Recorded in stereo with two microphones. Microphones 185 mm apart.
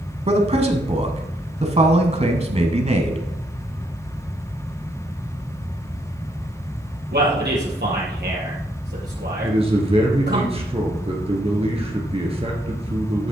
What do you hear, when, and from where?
0.3 s a man speaking: 35° right (ahead or behind), 1.1 m
7.1 s a man speaking: 65° right (ahead or behind), 5 m
9.4 s a man speaking: 30° right (ahead or behind), 2.5 m